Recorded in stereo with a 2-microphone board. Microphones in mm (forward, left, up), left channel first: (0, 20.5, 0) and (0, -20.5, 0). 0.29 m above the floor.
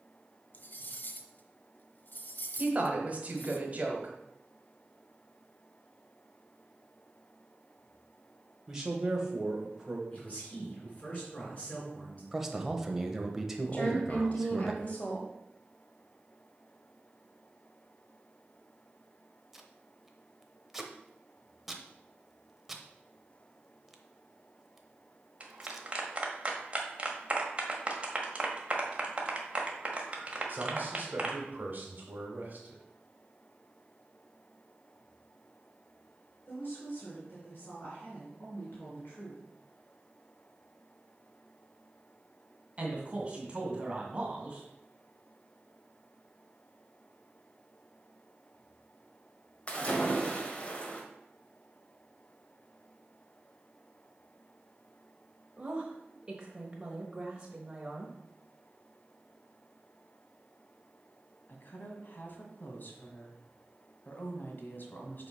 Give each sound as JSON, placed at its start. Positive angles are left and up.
{"t": 0.5, "sound": "cutlery clinking", "side_deg": 45, "distance_m": 0.7}
{"t": 2.6, "sound": "a woman speaking", "side_deg": -40, "distance_m": 1.5}
{"t": 8.7, "sound": "a man speaking", "side_deg": -15, "distance_m": 1.1}
{"t": 10.1, "sound": "a man speaking", "side_deg": 30, "distance_m": 4.0}
{"t": 12.3, "sound": "a man speaking", "side_deg": -15, "distance_m": 1.0}
{"t": 13.7, "sound": "a woman speaking", "side_deg": 30, "distance_m": 1.6}
{"t": 19.5, "sound": "tape being pulled", "side_deg": -10, "distance_m": 0.8}
{"t": 25.4, "sound": "a clap", "side_deg": -30, "distance_m": 1.3}
{"t": 30.5, "sound": "a man speaking", "side_deg": -35, "distance_m": 1.4}
{"t": 36.5, "sound": "a woman speaking", "side_deg": 45, "distance_m": 3.0}
{"t": 42.8, "sound": "a man speaking", "side_deg": -30, "distance_m": 1.8}
{"t": 49.7, "sound": "a splash", "side_deg": 25, "distance_m": 1.4}
{"t": 55.6, "sound": "a woman speaking", "side_deg": -20, "distance_m": 1.1}
{"t": 61.5, "sound": "a woman speaking", "side_deg": 50, "distance_m": 1.6}